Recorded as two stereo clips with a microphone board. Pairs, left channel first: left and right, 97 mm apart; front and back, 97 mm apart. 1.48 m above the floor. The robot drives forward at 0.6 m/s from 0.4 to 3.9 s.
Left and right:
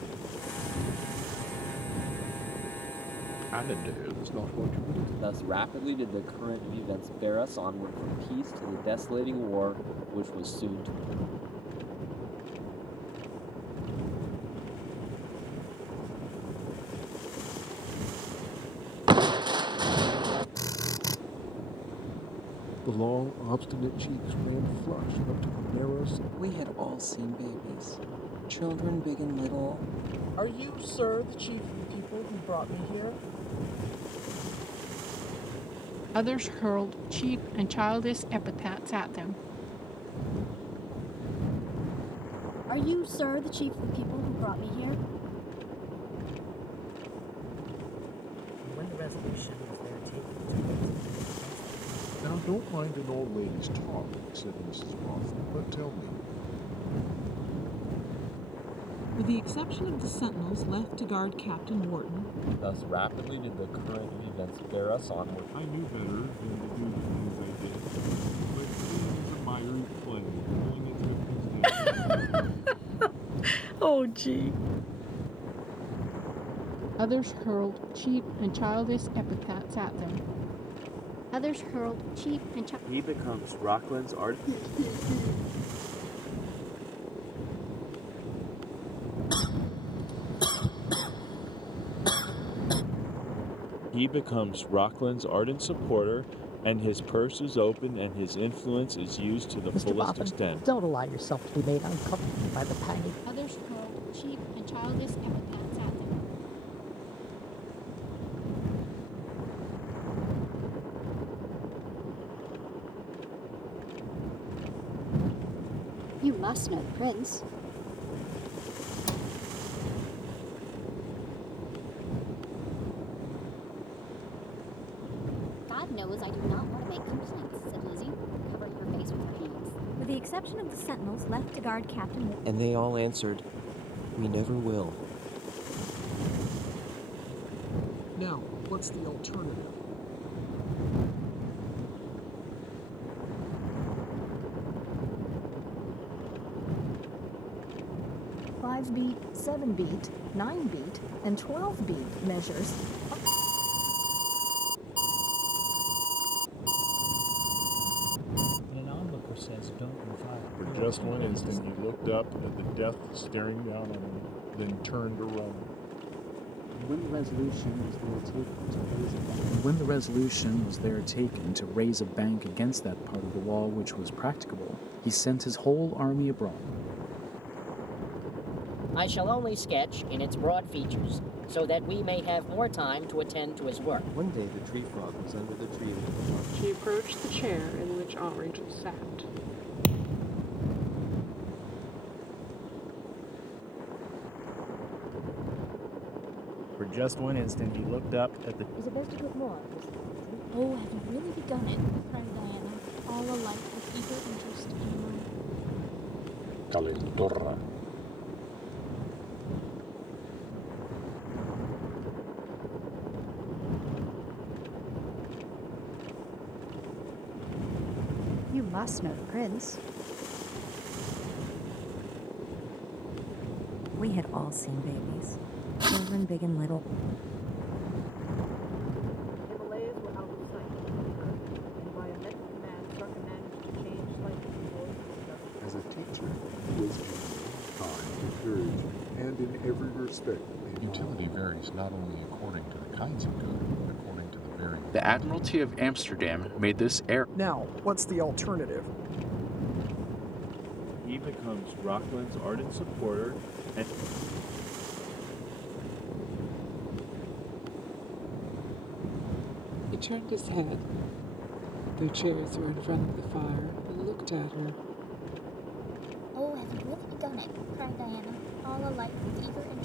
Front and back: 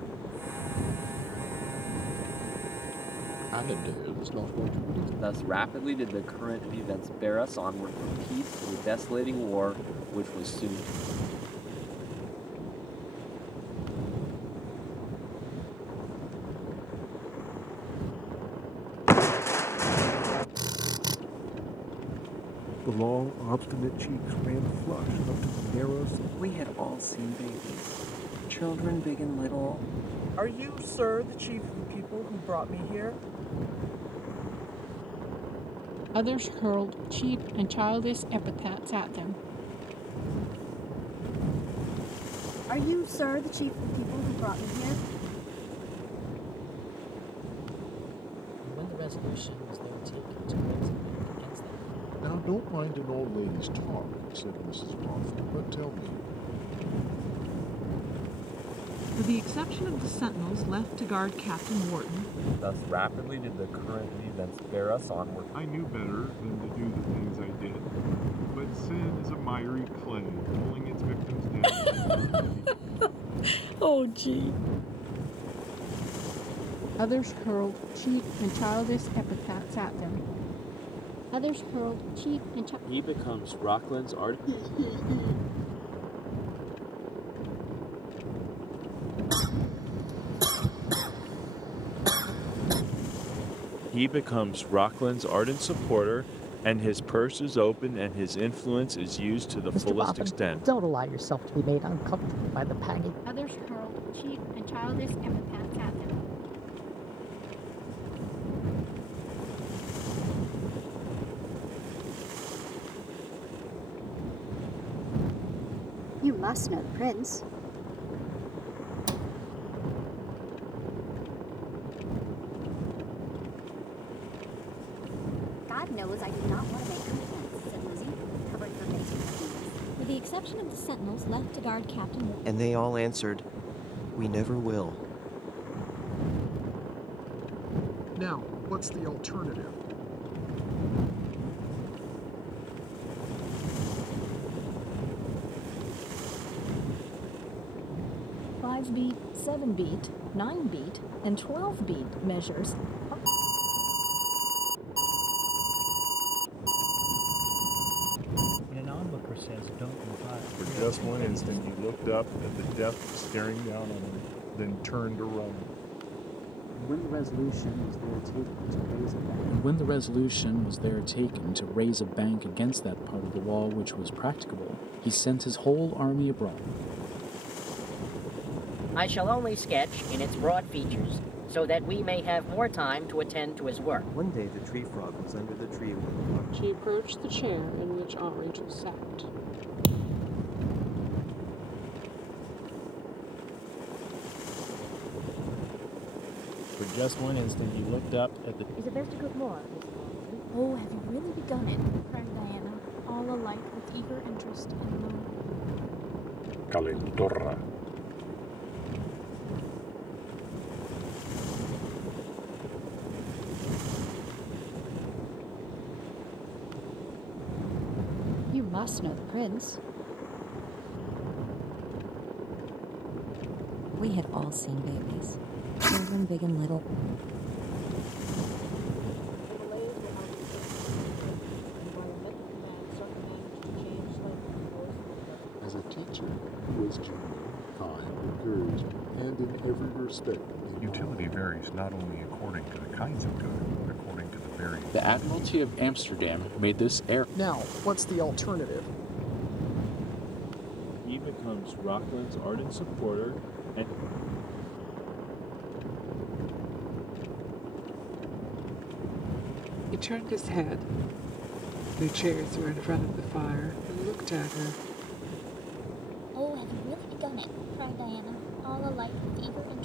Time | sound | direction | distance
3.5 | a man speaking | 155° right | ?
5.2 | a man speaking | 85° right | ?
19.1 | crushing | 60° right | ?
20.6 | a drill | 140° left | ?
22.9 | a man speaking | 65° left | ?
26.3 | a woman speaking | 70° right | ?
30.4 | a woman speaking | 115° left | ?
36.1 | a woman speaking | 175° right | ?
42.7 | a woman speaking | 55° left | ?
48.6 | a man speaking | 155° left | ?
52.2 | a man speaking | 40° left | ?
59.2 | a woman speaking | 100° left | ?
62.6 | a man speaking | 115° left | ?
65.5 | a man speaking | 85° left | ?
71.6 | a giggle | 10° left | ?
77.0 | a woman speaking | 50° right | ?
81.3 | a woman speaking | 175° right | ?
82.9 | a man speaking | 30° right | ?
84.5 | laughter | 40° left | ?
89.3 | a cough | 130° left | ?
93.9 | a man speaking | 90° left | ?
99.7 | a man speaking | 130° left | ?
103.2 | a woman speaking | 75° left | ?
116.2 | a woman speaking | 125° right | ?
119.1 | a cupboard door | 135° left | ?
125.7 | a woman speaking | 60° left | ?
130.0 | a woman speaking | 20° left | ?
132.4 | a man speaking | 85° right | ?
138.2 | a woman speaking | 100° left | ?
148.6 | a woman speaking | 35° left | ?
153.3 | an alarm | 125° right | ?
158.7 | a man speaking | 105° left | ?
160.6 | a man speaking | 60° left | ?
166.8 | a man speaking | 55° right | ?
169.5 | a man speaking | 35° left | ?
178.9 | a man speaking | 75° left | ?
184.1 | a man speaking | 60° right | ?
186.5 | a woman speaking | 165° right | ?
189.8 | a thud | 165° left | ?
196.8 | a man speaking | 30° right | ?
198.8 | a woman speaking | 105° left | ?
200.5 | a woman speaking | 50° right | ?
206.7 | a man speaking | 65° right | ?
218.5 | a woman speaking | 155° right | ?
223.9 | a woman speaking | 155° left | ?
225.8 | a whoosh | 55° right | ?
229.4 | a man speaking | 15° left | ?
235.6 | a man speaking | 30° left | ?
240.8 | a man speaking | 65° right | ?
244.9 | a man speaking | 5° right | ?
247.3 | a woman speaking | 30° right | ?
251.0 | a man speaking | 20° right | ?
259.9 | a woman speaking | 95° right | ?
266.4 | a woman speaking | 140° right | ?